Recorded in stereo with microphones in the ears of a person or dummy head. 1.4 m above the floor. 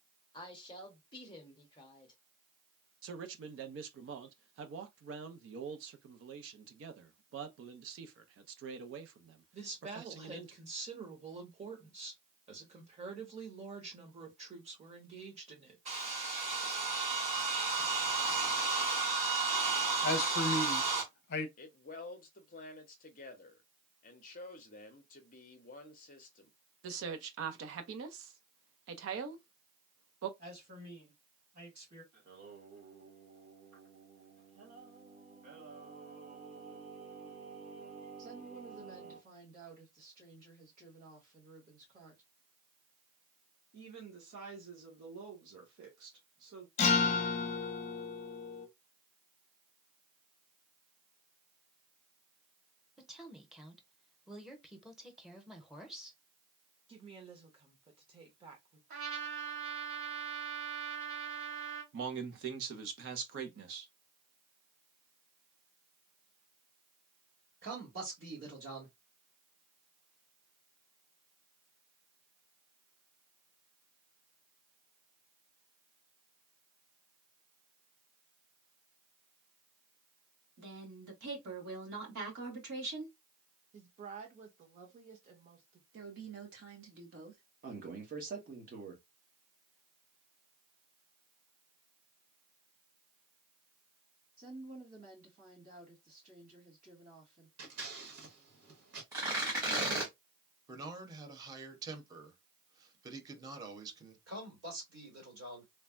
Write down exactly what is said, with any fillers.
"I shall beat him," he cried. Sir Richmond and Miss Grammont had walked round the old circumvallation together, but Belinda Seyffert had strayed away from them. This battle had int- considerable importance, as a comparatively large number of troops were engaged in it. As for me, I... It welds the planets together and shows them to be one system. The Search After Happiness? A Tale? Book? As for me, I experience... Hello. Hello. Hello. Send one of the men to find out if the stranger has driven off in Reuben's cart. Even the sizes of the loaves are fixed, so... But tell me, Count, will your people take care of my horse? Give me a little comfort to take back with... Mongan thinks of his past greatness. Come, busk thee, Little John. Then the paper will not back arbitration? His bride was the loveliest and most... There will be no time to do both. I'm going for a cycling tour. Send one of the men to find out if the stranger has driven off and... Bernard had a higher temper, but he could not always con... Come, busk thee, Little John.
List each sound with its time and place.
0.3 s a woman speaking: 20° left (ahead or behind), 0.8 m
3.0 s a man speaking: 70° right (ahead or behind), 0.5 m
9.5 s a woman speaking: 35° right (ahead or behind), 1.1 m
15.8 s a hair dryer: 35° right (ahead or behind), 1.5 m
20.0 s a man speaking: 60° left (ahead or behind), 0.6 m
21.6 s a man speaking: 45° left (ahead or behind), 0.6 m
26.8 s a woman speaking: 80° right, 0.6 m
30.4 s a man speaking: 50° right (ahead or behind), 2.5 m
32.1 s singing: 50° right (ahead or behind), 1.3 m
38.2 s a woman speaking: 45° right (ahead or behind), 1.5 m
43.7 s a woman speaking: 85° right, 1.0 m
46.8 s a guitar: 40° left (ahead or behind), 0.6 m
53.0 s a woman speaking: 5° right (ahead or behind), 0.8 m
56.9 s a woman speaking: 25° right (ahead or behind), 0.9 m
58.9 s a trumpet: 50° right (ahead or behind), 2 m
61.9 s a man speaking: 70° right (ahead or behind), 0.7 m
67.6 s a man speaking: 60° right (ahead or behind), 1.8 m
80.6 s a woman speaking: 70° right (ahead or behind), 1.5 m
83.7 s a woman speaking: 40° right (ahead or behind), 1.1 m
85.9 s a woman speaking: 60° right (ahead or behind), 1.2 m
87.6 s a man speaking: 50° right (ahead or behind), 1.1 m
94.4 s a woman speaking: 45° right (ahead or behind), 1.9 m
97.6 s scissors: 80° right, 1.5 m
99.1 s tearing paper: 20° right (ahead or behind), 1.2 m
100.7 s a man speaking: 20° right (ahead or behind), 0.8 m
104.3 s a man speaking: 70° right (ahead or behind), 2 m